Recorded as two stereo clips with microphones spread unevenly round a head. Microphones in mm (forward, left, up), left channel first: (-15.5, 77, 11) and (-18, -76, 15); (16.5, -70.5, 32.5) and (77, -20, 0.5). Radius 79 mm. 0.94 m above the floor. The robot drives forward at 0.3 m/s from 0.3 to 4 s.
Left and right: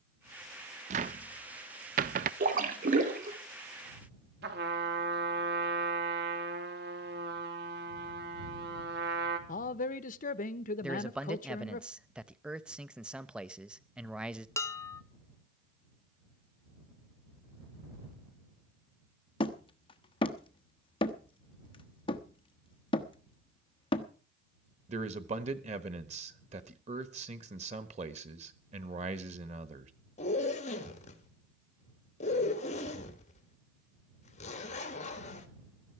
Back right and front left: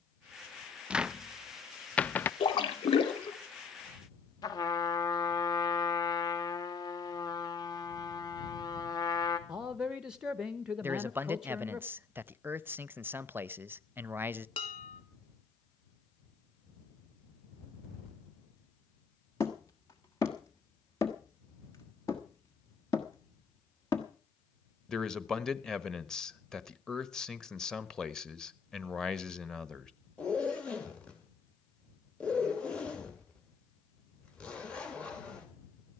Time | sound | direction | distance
0.9 | a cupboard door | 50° right | 0.6 m
2.4 | a splash | 125° right | 2.5 m
4.4 | a trumpet | 95° right | 2.5 m
9.5 | a man speaking | 100° left | 0.8 m
10.8 | a man speaking | 5° right | 0.7 m
14.6 | dishes clattering | 160° left | 1.0 m
19.4 | hammering | 145° left | 1.1 m
24.9 | a man speaking | 45° right | 1.2 m
30.2 | a zipper | 130° left | 2 m